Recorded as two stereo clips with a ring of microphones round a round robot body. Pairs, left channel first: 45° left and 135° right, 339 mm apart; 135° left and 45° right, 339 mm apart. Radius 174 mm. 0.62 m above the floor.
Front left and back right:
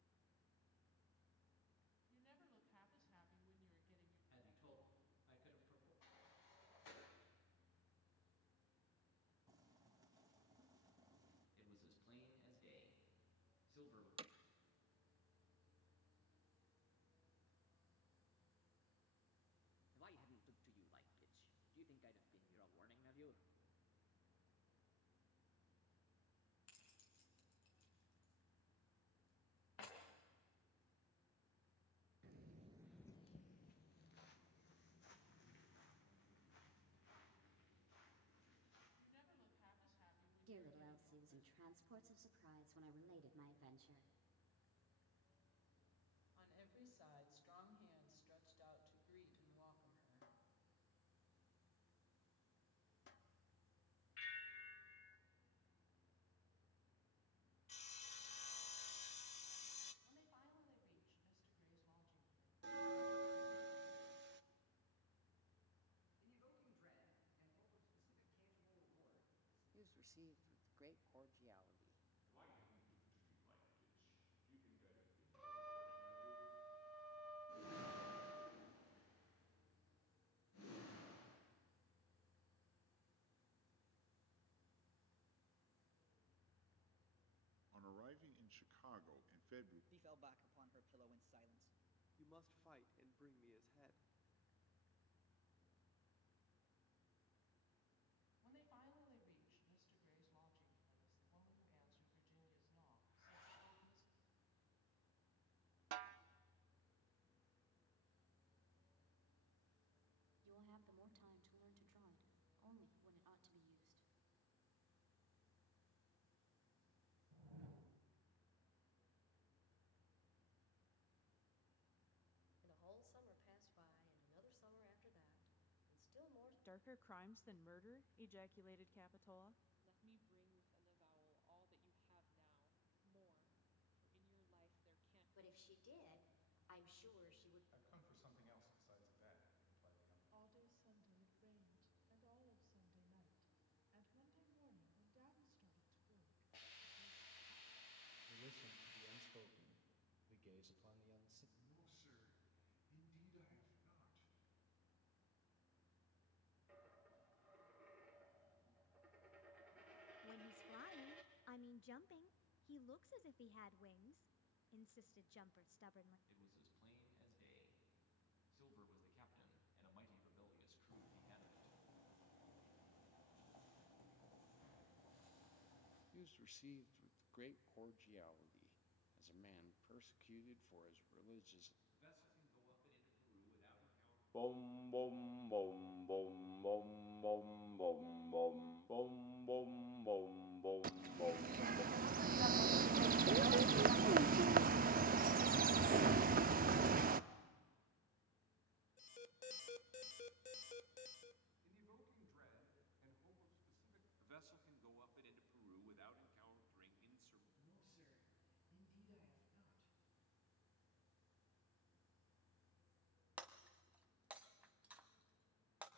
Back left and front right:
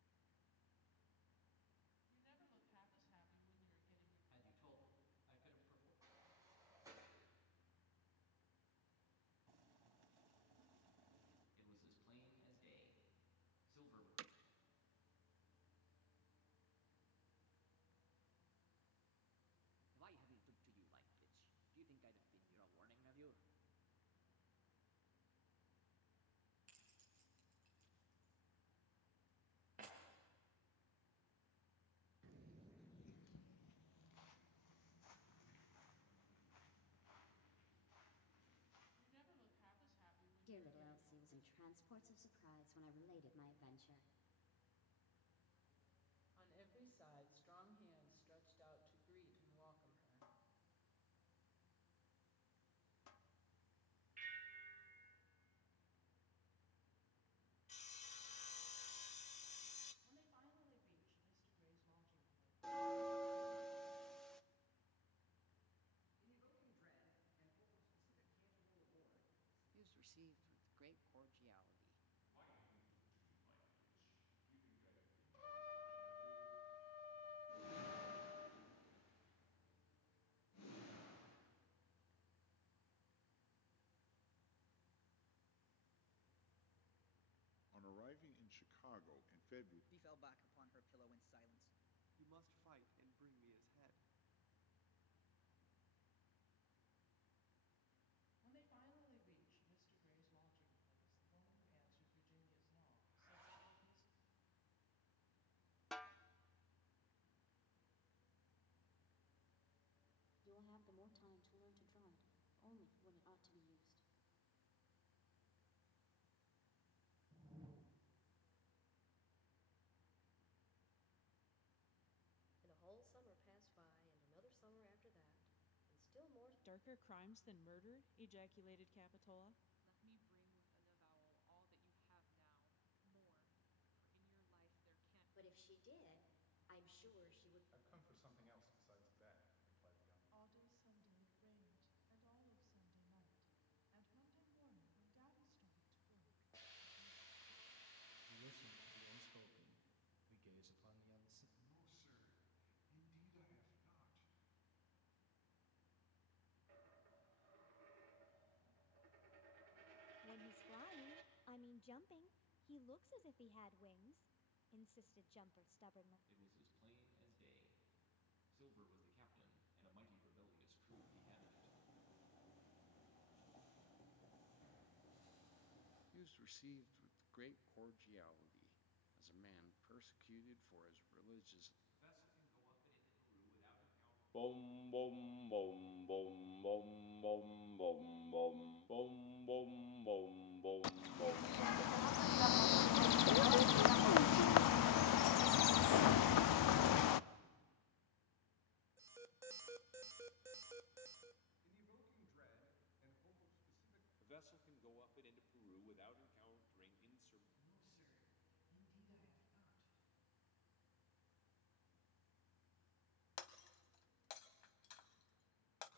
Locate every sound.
2.1 s a woman speaking: 130° left, 4.5 m
4.3 s a man speaking: 100° left, 6.5 m
6.0 s a sliding door: 35° left, 6.5 m
9.5 s boiling: 55° right, 3 m
11.6 s a man speaking: 105° left, 6.5 m
14.2 s hammering: 70° right, 0.7 m
19.9 s a man speaking: 5° right, 1.2 m
26.7 s keys jangling: 20° left, 4.5 m
32.2 s footsteps: 85° right, 0.8 m; by 38.9 s 100° left, 6 m
39.0 s a woman speaking: 45° left, 6 m
40.5 s a woman speaking: straight behind, 1.3 m
46.4 s a woman speaking: 50° left, 3.5 m
50.2 s a cupboard door: 100° left, 1.2 m
54.2 s a bell: 15° left, 1.7 m
57.7 s sawing: 90° left, 1.0 m
60.0 s a woman speaking: 25° left, 6.5 m
62.6 s a bell: 140° right, 0.9 m
66.2 s a man speaking: 75° left, 8 m
69.7 s a man speaking: 55° right, 1.0 m
72.3 s a man speaking: 130° left, 9.5 m
75.3 s a trumpet: 135° left, 1.6 m
77.5 s a whoosh: 95° left, 8 m
87.7 s a man speaking: 175° right, 0.8 m
89.9 s a man speaking: 170° left, 0.6 m
92.2 s a man speaking: 40° right, 1.5 m
98.4 s a woman speaking: 70° left, 5 m
103.0 s a zipper: 40° left, 8.5 m
105.9 s a snare drum: 135° right, 0.9 m
110.4 s a woman speaking: 150° right, 2 m
117.3 s a whoosh: 125° right, 1.4 m
122.6 s a woman speaking: 50° left, 2.5 m
126.7 s a woman speaking: 115° left, 0.5 m
129.8 s a woman speaking: 70° right, 1.6 m
135.3 s a woman speaking: 85° left, 2.5 m
137.7 s a man speaking: 40° left, 4.5 m
140.3 s a woman speaking: 70° right, 2.5 m
146.5 s a hiss: 55° left, 9 m
148.3 s a man speaking: 65° right, 2.5 m
151.6 s a man speaking: 100° left, 6 m
156.7 s a dropped coin: 50° right, 3 m
160.2 s a woman speaking: 70° left, 0.6 m
166.3 s a man speaking: 25° left, 5 m
170.9 s boiling: 65° left, 9 m
176.1 s a man speaking: 105° left, 0.8 m
181.9 s a man speaking: 115° left, 7 m
184.3 s singing: 110° left, 0.5 m
190.8 s a bird: 160° left, 0.6 m
199.0 s an alarm: 25° left, 0.8 m
201.6 s a man speaking: 170° right, 2.5 m
204.2 s a man speaking: 160° right, 2.0 m
207.6 s a man speaking: 110° left, 9.5 m
213.4 s breaking glass: 140° left, 1.3 m